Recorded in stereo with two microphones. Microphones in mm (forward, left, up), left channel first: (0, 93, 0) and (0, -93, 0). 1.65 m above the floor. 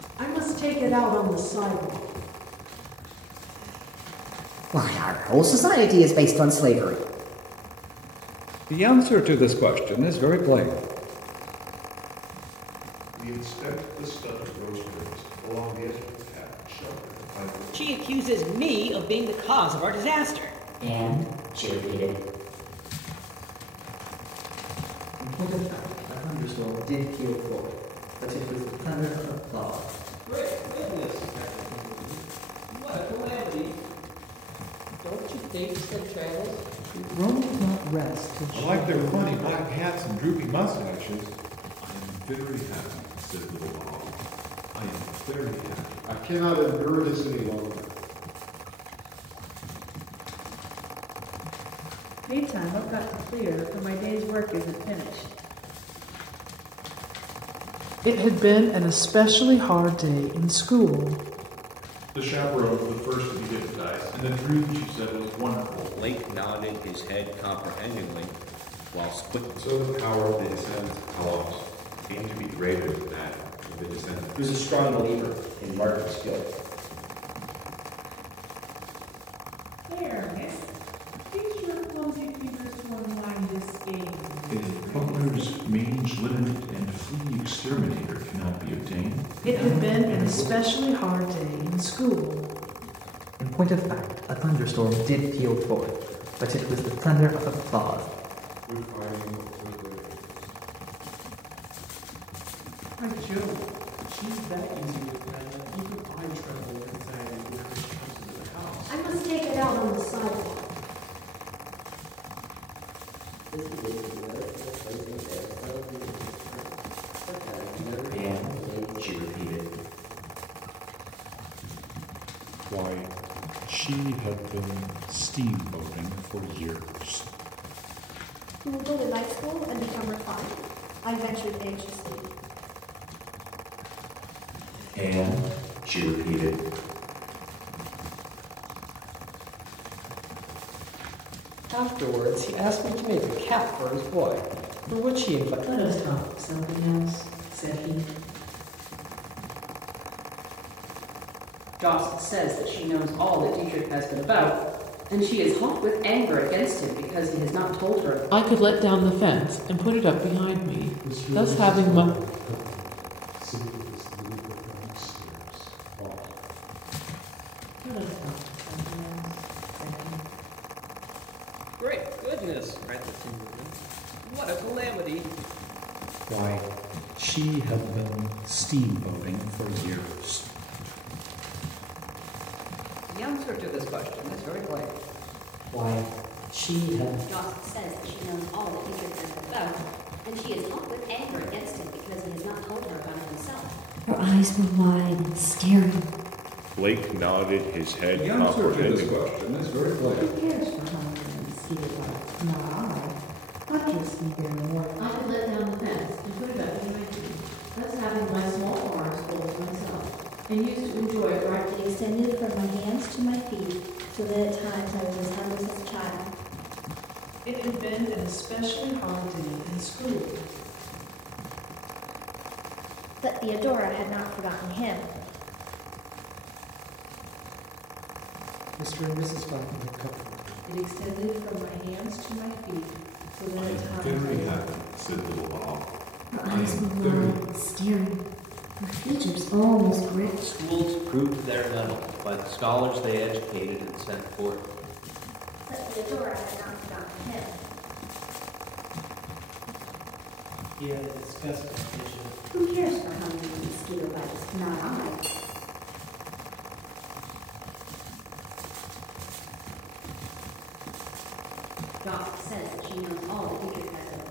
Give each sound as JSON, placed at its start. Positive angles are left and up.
{"t": 0.2, "sound": "a woman speaking", "side_deg": -30, "distance_m": 2.0}
{"t": 4.7, "sound": "a man speaking", "side_deg": -20, "distance_m": 0.6}
{"t": 8.7, "sound": "a man speaking", "side_deg": 50, "distance_m": 0.5}
{"t": 13.2, "sound": "a man speaking", "side_deg": -80, "distance_m": 4.0}
{"t": 17.7, "sound": "a man speaking", "side_deg": -35, "distance_m": 0.6}
{"t": 20.7, "sound": "a man speaking", "side_deg": -90, "distance_m": 4.0}
{"t": 25.2, "sound": "a man speaking", "side_deg": -65, "distance_m": 2.0}
{"t": 30.3, "sound": "a man speaking", "side_deg": -45, "distance_m": 2.5}
{"t": 35.0, "sound": "a woman speaking", "side_deg": 20, "distance_m": 1.1}
{"t": 37.1, "sound": "a woman speaking", "side_deg": 20, "distance_m": 0.7}
{"t": 38.5, "sound": "a man speaking", "side_deg": -50, "distance_m": 1.1}
{"t": 41.8, "sound": "a man speaking", "side_deg": 35, "distance_m": 1.2}
{"t": 46.1, "sound": "a man speaking", "side_deg": -55, "distance_m": 2.5}
{"t": 52.3, "sound": "a woman speaking", "side_deg": 65, "distance_m": 1.1}
{"t": 58.0, "sound": "a woman speaking", "side_deg": -25, "distance_m": 0.5}
{"t": 62.1, "sound": "a man speaking", "side_deg": -40, "distance_m": 1.3}
{"t": 66.0, "sound": "a man speaking", "side_deg": 70, "distance_m": 0.8}
{"t": 69.5, "sound": "a man speaking", "side_deg": 70, "distance_m": 1.8}
{"t": 74.4, "sound": "a man speaking", "side_deg": -60, "distance_m": 3.0}
{"t": 79.9, "sound": "a woman speaking", "side_deg": -60, "distance_m": 4.0}
{"t": 84.5, "sound": "a man speaking", "side_deg": -5, "distance_m": 1.1}
{"t": 89.5, "sound": "a woman speaking", "side_deg": -5, "distance_m": 2.0}
{"t": 93.4, "sound": "a man speaking", "side_deg": -15, "distance_m": 0.9}
{"t": 98.6, "sound": "a man speaking", "side_deg": -90, "distance_m": 3.5}
{"t": 103.0, "sound": "a woman speaking", "side_deg": -80, "distance_m": 1.8}
{"t": 108.9, "sound": "a woman speaking", "side_deg": 5, "distance_m": 2.0}
{"t": 113.5, "sound": "a man speaking", "side_deg": 35, "distance_m": 2.5}
{"t": 118.0, "sound": "a man speaking", "side_deg": -15, "distance_m": 3.0}
{"t": 122.7, "sound": "a man speaking", "side_deg": -45, "distance_m": 0.6}
{"t": 128.7, "sound": "a woman speaking", "side_deg": 25, "distance_m": 1.1}
{"t": 134.9, "sound": "a man speaking", "side_deg": -60, "distance_m": 2.0}
{"t": 141.7, "sound": "a man speaking", "side_deg": -35, "distance_m": 0.9}
{"t": 145.7, "sound": "a woman speaking", "side_deg": -75, "distance_m": 3.5}
{"t": 151.8, "sound": "a woman speaking", "side_deg": -70, "distance_m": 2.0}
{"t": 158.3, "sound": "a woman speaking", "side_deg": 30, "distance_m": 0.7}
{"t": 161.0, "sound": "a man speaking", "side_deg": -55, "distance_m": 3.0}
{"t": 167.8, "sound": "a woman speaking", "side_deg": -65, "distance_m": 1.9}
{"t": 171.8, "sound": "a man speaking", "side_deg": -60, "distance_m": 0.7}
{"t": 176.3, "sound": "a man speaking", "side_deg": -65, "distance_m": 0.9}
{"t": 183.1, "sound": "a man speaking", "side_deg": 5, "distance_m": 1.3}
{"t": 185.7, "sound": "a man speaking", "side_deg": 55, "distance_m": 2.0}
{"t": 187.3, "sound": "a woman speaking", "side_deg": 40, "distance_m": 1.6}
{"t": 194.1, "sound": "a woman speaking", "side_deg": -40, "distance_m": 0.9}
{"t": 196.8, "sound": "a man speaking", "side_deg": -55, "distance_m": 0.6}
{"t": 198.1, "sound": "a man speaking", "side_deg": -70, "distance_m": 2.0}
{"t": 200.2, "sound": "a woman speaking", "side_deg": -50, "distance_m": 1.3}
{"t": 205.0, "sound": "a woman speaking", "side_deg": -70, "distance_m": 3.0}
{"t": 211.7, "sound": "a woman speaking", "side_deg": 30, "distance_m": 2.0}
{"t": 217.4, "sound": "a woman speaking", "side_deg": 55, "distance_m": 2.0}
{"t": 223.2, "sound": "a woman speaking", "side_deg": 40, "distance_m": 0.9}
{"t": 228.8, "sound": "a man speaking", "side_deg": -70, "distance_m": 1.0}
{"t": 230.7, "sound": "a woman speaking", "side_deg": -65, "distance_m": 2.0}
{"t": 233.6, "sound": "a man speaking", "side_deg": 35, "distance_m": 1.4}
{"t": 236.3, "sound": "a woman speaking", "side_deg": -70, "distance_m": 1.7}
{"t": 240.4, "sound": "a man speaking", "side_deg": -25, "distance_m": 1.0}
{"t": 245.7, "sound": "a woman speaking", "side_deg": -15, "distance_m": 4.0}
{"t": 250.8, "sound": "a man speaking", "side_deg": -35, "distance_m": 3.0}
{"t": 252.5, "sound": "a woman speaking", "side_deg": -80, "distance_m": 2.5}
{"t": 255.2, "sound": "cutlery clinking", "side_deg": -40, "distance_m": 3.0}
{"t": 262.0, "sound": "a woman speaking", "side_deg": -45, "distance_m": 1.2}